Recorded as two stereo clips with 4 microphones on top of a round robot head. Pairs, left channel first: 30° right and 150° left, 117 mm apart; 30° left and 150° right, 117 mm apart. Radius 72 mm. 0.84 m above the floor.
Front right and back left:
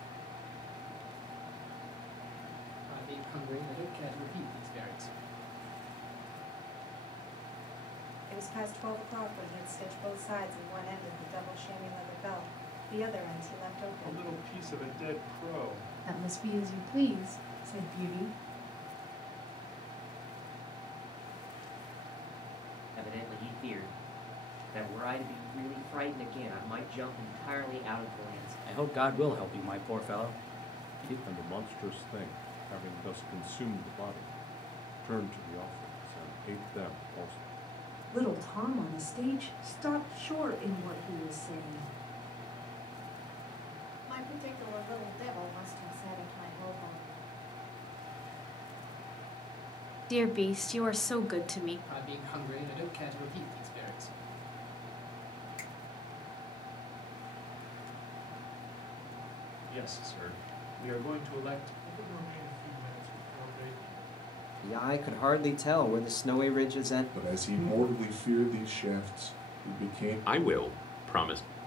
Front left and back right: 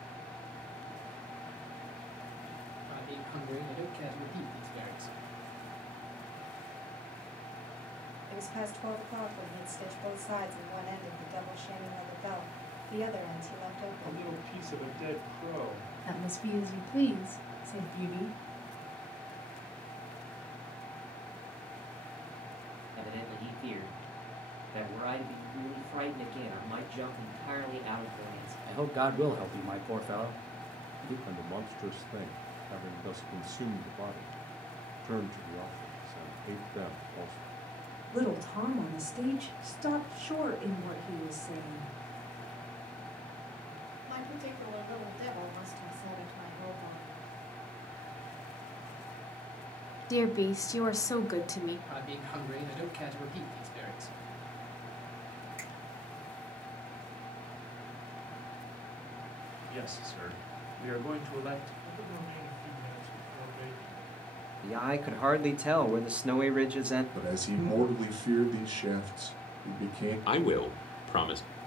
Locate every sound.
2.9 s a man speaking: 150° right, 2.5 m; by 5.2 s 110° right, 0.8 m
8.3 s a woman speaking: 115° right, 3 m
14.0 s a man speaking: 115° right, 1.7 m
16.1 s a woman speaking: 95° left, 1.0 m
23.0 s a man speaking: 130° right, 1.1 m
28.7 s a man speaking: 115° right, 0.8 m
31.3 s a man speaking: 100° right, 0.5 m
38.1 s a woman speaking: 120° right, 4 m
44.1 s a woman speaking: 135° right, 2 m
50.1 s a woman speaking: 55° left, 0.7 m
51.9 s a man speaking: 65° right, 2.0 m
55.6 s a finger snap: 75° right, 2.5 m
59.7 s a man speaking: 65° right, 2 m
61.8 s a man speaking: 145° right, 2.5 m
64.6 s a man speaking: 75° right, 0.7 m
67.1 s a man speaking: 170° left, 1.8 m
70.3 s a man speaking: 45° left, 0.7 m